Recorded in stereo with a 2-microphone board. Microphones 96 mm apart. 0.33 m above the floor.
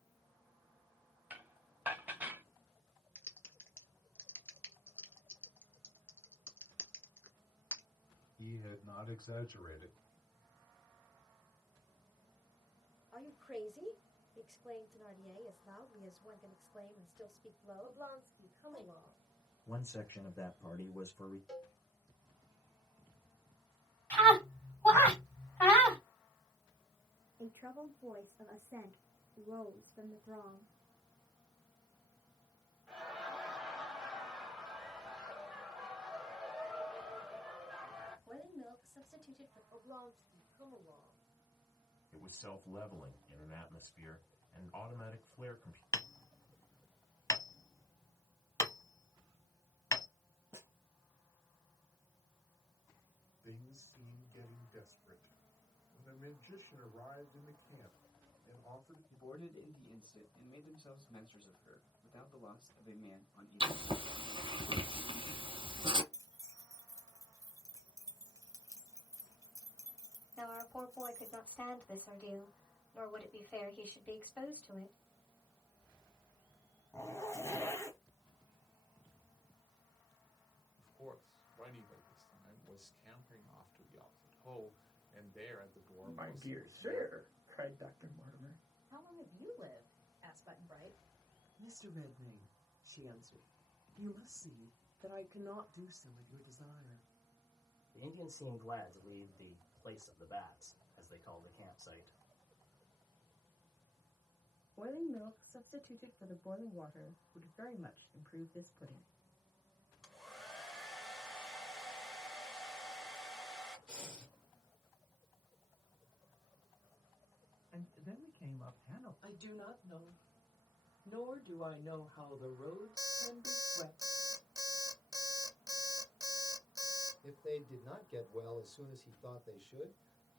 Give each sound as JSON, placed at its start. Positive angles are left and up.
{"t": 1.3, "sound": "dishes clattering", "side_deg": -20, "distance_m": 0.5}
{"t": 3.1, "sound": "typing on a keyboard", "side_deg": 20, "distance_m": 0.7}
{"t": 8.4, "sound": "a man speaking", "side_deg": 50, "distance_m": 2.0}
{"t": 13.1, "sound": "a woman speaking", "side_deg": 0, "distance_m": 1.0}
{"t": 17.8, "sound": "a woman speaking", "side_deg": -25, "distance_m": 1.2}
{"t": 19.7, "sound": "a man speaking", "side_deg": 30, "distance_m": 0.9}
{"t": 21.5, "sound": "a cowbell", "side_deg": 0, "distance_m": 0.9}
{"t": 24.1, "sound": "a scream", "side_deg": 15, "distance_m": 2.0}
{"t": 27.4, "sound": "a woman speaking", "side_deg": -20, "distance_m": 0.9}
{"t": 32.9, "sound": "laughter", "side_deg": -10, "distance_m": 1.4}
{"t": 38.3, "sound": "a woman speaking", "side_deg": -5, "distance_m": 2.0}
{"t": 39.7, "sound": "a woman speaking", "side_deg": -35, "distance_m": 1.4}
{"t": 42.1, "sound": "a man speaking", "side_deg": 25, "distance_m": 1.9}
{"t": 45.9, "sound": "hammering", "side_deg": 35, "distance_m": 0.5}
{"t": 50.5, "sound": "a snare drum", "side_deg": -25, "distance_m": 0.6}
{"t": 53.4, "sound": "a man speaking", "side_deg": 35, "distance_m": 1.9}
{"t": 59.1, "sound": "a man speaking", "side_deg": 55, "distance_m": 1.7}
{"t": 63.6, "sound": "writing", "side_deg": -65, "distance_m": 1.0}
{"t": 66.1, "sound": "keys jangling", "side_deg": -35, "distance_m": 1.0}
{"t": 70.4, "sound": "a woman speaking", "side_deg": 10, "distance_m": 1.8}
{"t": 76.9, "sound": "a zipper", "side_deg": 30, "distance_m": 0.9}
{"t": 80.8, "sound": "a man speaking", "side_deg": 0, "distance_m": 1.4}
{"t": 86.0, "sound": "a man speaking", "side_deg": -35, "distance_m": 1.2}
{"t": 88.9, "sound": "a woman speaking", "side_deg": -35, "distance_m": 1.4}
{"t": 91.6, "sound": "a woman speaking", "side_deg": -35, "distance_m": 1.4}
{"t": 97.9, "sound": "a man speaking", "side_deg": 35, "distance_m": 1.6}
{"t": 104.8, "sound": "a woman speaking", "side_deg": 20, "distance_m": 1.4}
{"t": 110.0, "sound": "a hair dryer", "side_deg": 5, "distance_m": 2.0}
{"t": 113.9, "sound": "breathing", "side_deg": 15, "distance_m": 2.0}
{"t": 117.7, "sound": "a man speaking", "side_deg": 15, "distance_m": 1.3}
{"t": 119.2, "sound": "a woman speaking", "side_deg": 55, "distance_m": 1.8}
{"t": 123.0, "sound": "an alarm clock", "side_deg": -40, "distance_m": 0.8}
{"t": 127.2, "sound": "a man speaking", "side_deg": -5, "distance_m": 1.0}